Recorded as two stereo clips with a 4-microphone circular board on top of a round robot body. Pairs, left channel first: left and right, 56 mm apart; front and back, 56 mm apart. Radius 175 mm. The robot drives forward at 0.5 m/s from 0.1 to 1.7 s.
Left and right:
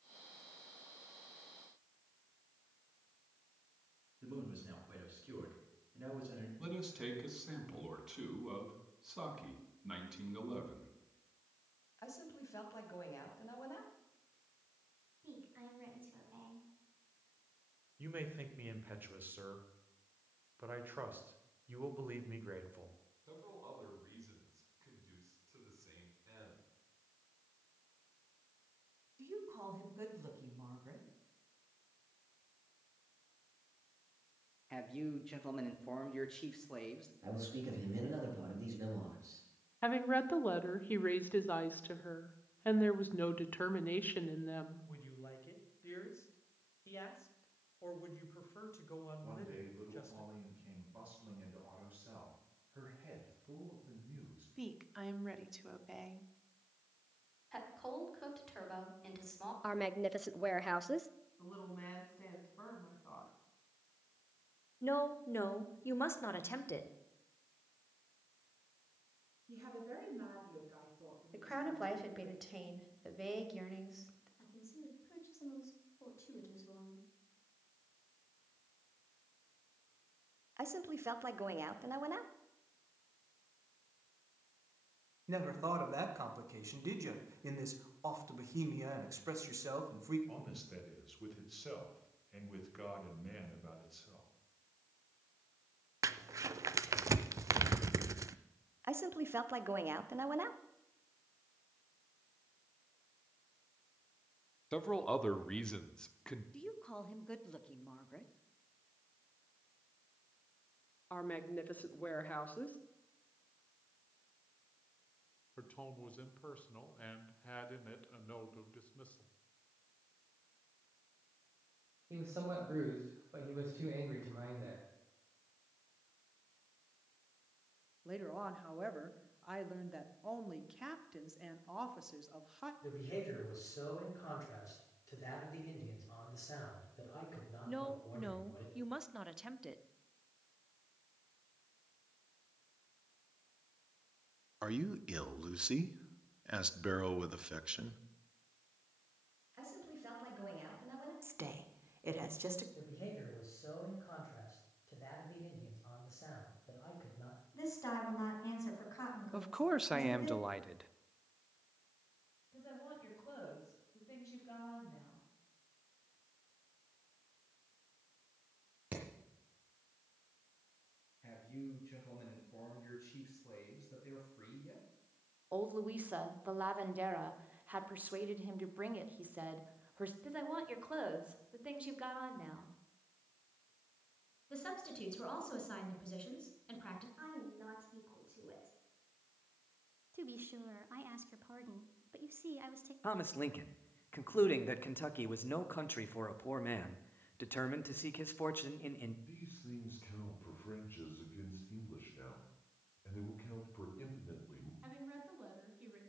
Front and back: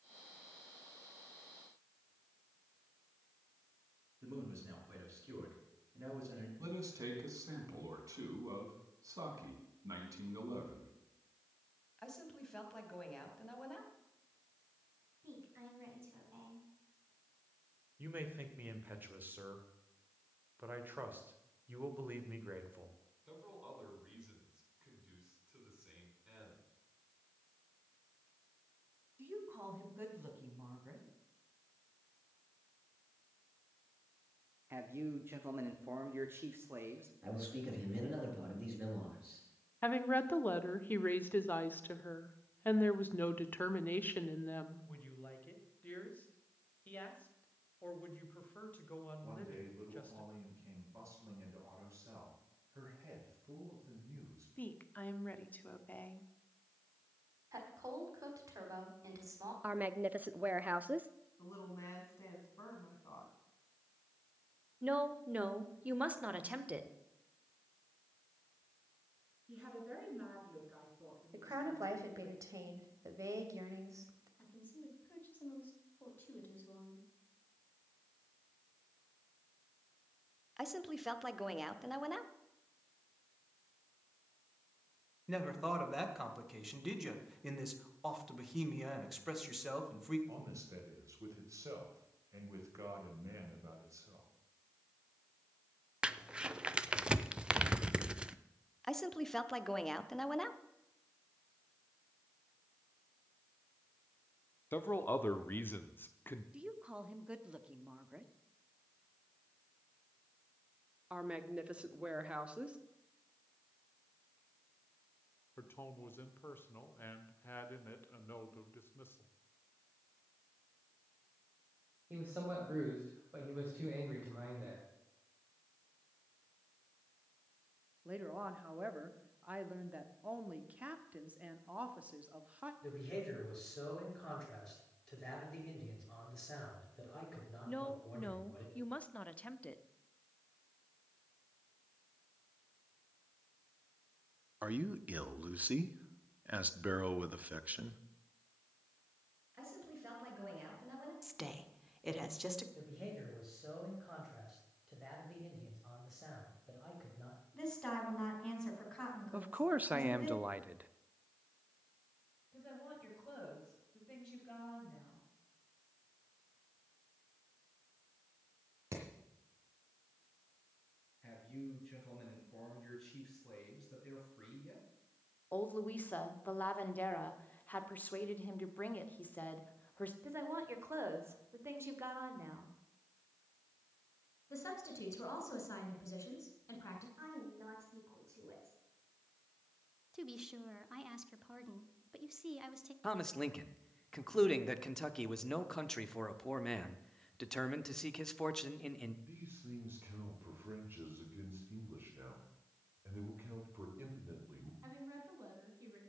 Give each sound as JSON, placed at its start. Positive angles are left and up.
{"t": 4.2, "sound": "a man speaking", "azimuth_deg": -145, "distance_m": 7.0}
{"t": 6.6, "sound": "a man speaking", "azimuth_deg": -170, "distance_m": 3.5}
{"t": 12.0, "sound": "a woman speaking", "azimuth_deg": 80, "distance_m": 3.0}
{"t": 15.2, "sound": "a woman speaking", "azimuth_deg": -140, "distance_m": 4.5}
{"t": 18.0, "sound": "a man speaking", "azimuth_deg": -135, "distance_m": 2.5}
{"t": 23.3, "sound": "a man speaking", "azimuth_deg": -110, "distance_m": 6.0}
{"t": 29.2, "sound": "a woman speaking", "azimuth_deg": -130, "distance_m": 3.0}
{"t": 34.7, "sound": "a man speaking", "azimuth_deg": 170, "distance_m": 1.3}
{"t": 37.2, "sound": "a man speaking", "azimuth_deg": -120, "distance_m": 6.0}
{"t": 39.8, "sound": "a woman speaking", "azimuth_deg": 45, "distance_m": 1.2}
{"t": 44.9, "sound": "a woman speaking", "azimuth_deg": 60, "distance_m": 2.5}
{"t": 49.2, "sound": "a man speaking", "azimuth_deg": -145, "distance_m": 7.5}
{"t": 54.6, "sound": "a woman speaking", "azimuth_deg": -10, "distance_m": 1.4}
{"t": 57.5, "sound": "a woman speaking", "azimuth_deg": 175, "distance_m": 3.5}
{"t": 59.6, "sound": "a woman speaking", "azimuth_deg": 180, "distance_m": 0.9}
{"t": 61.4, "sound": "a woman speaking", "azimuth_deg": 30, "distance_m": 4.5}
{"t": 64.8, "sound": "a woman speaking", "azimuth_deg": 120, "distance_m": 1.4}
{"t": 69.5, "sound": "a woman speaking", "azimuth_deg": -110, "distance_m": 7.5}
{"t": 71.3, "sound": "a woman speaking", "azimuth_deg": -175, "distance_m": 2.5}
{"t": 74.4, "sound": "a woman speaking", "azimuth_deg": 55, "distance_m": 3.0}
{"t": 80.6, "sound": "a woman speaking", "azimuth_deg": -95, "distance_m": 1.3}
{"t": 85.3, "sound": "a man speaking", "azimuth_deg": -95, "distance_m": 2.0}
{"t": 90.3, "sound": "a man speaking", "azimuth_deg": 180, "distance_m": 3.0}
{"t": 96.0, "sound": "crumpling", "azimuth_deg": -110, "distance_m": 0.6}
{"t": 98.8, "sound": "a woman speaking", "azimuth_deg": -80, "distance_m": 1.1}
{"t": 104.7, "sound": "a man speaking", "azimuth_deg": 20, "distance_m": 1.0}
{"t": 106.5, "sound": "a woman speaking", "azimuth_deg": 140, "distance_m": 1.2}
{"t": 111.1, "sound": "a woman speaking", "azimuth_deg": 125, "distance_m": 1.5}
{"t": 115.6, "sound": "a man speaking", "azimuth_deg": 35, "distance_m": 1.8}
{"t": 122.1, "sound": "a man speaking", "azimuth_deg": -125, "distance_m": 3.0}
{"t": 128.1, "sound": "a woman speaking", "azimuth_deg": -160, "distance_m": 1.5}
{"t": 132.8, "sound": "a man speaking", "azimuth_deg": 80, "distance_m": 8.0}
{"t": 137.7, "sound": "a woman speaking", "azimuth_deg": -20, "distance_m": 0.9}
{"t": 144.6, "sound": "a man speaking", "azimuth_deg": -145, "distance_m": 1.0}
{"t": 149.5, "sound": "a woman speaking", "azimuth_deg": -130, "distance_m": 7.5}
{"t": 151.2, "sound": "a woman speaking", "azimuth_deg": -95, "distance_m": 1.7}
{"t": 152.7, "sound": "a man speaking", "azimuth_deg": 95, "distance_m": 3.0}
{"t": 157.5, "sound": "a woman speaking", "azimuth_deg": 75, "distance_m": 3.5}
{"t": 159.3, "sound": "a man speaking", "azimuth_deg": -165, "distance_m": 0.9}
{"t": 162.5, "sound": "a woman speaking", "azimuth_deg": 70, "distance_m": 8.0}
{"t": 168.9, "sound": "hammering", "azimuth_deg": -150, "distance_m": 3.0}
{"t": 171.2, "sound": "a man speaking", "azimuth_deg": 80, "distance_m": 7.5}
{"t": 175.5, "sound": "a woman speaking", "azimuth_deg": -45, "distance_m": 1.7}
{"t": 180.2, "sound": "a woman speaking", "azimuth_deg": -155, "distance_m": 2.5}
{"t": 184.5, "sound": "a woman speaking", "azimuth_deg": 20, "distance_m": 3.5}
{"t": 187.2, "sound": "a woman speaking", "azimuth_deg": -150, "distance_m": 6.5}
{"t": 190.1, "sound": "a woman speaking", "azimuth_deg": -100, "distance_m": 1.3}
{"t": 193.0, "sound": "a man speaking", "azimuth_deg": 75, "distance_m": 1.2}
{"t": 199.2, "sound": "a man speaking", "azimuth_deg": 130, "distance_m": 2.5}
{"t": 204.8, "sound": "a woman speaking", "azimuth_deg": -155, "distance_m": 4.0}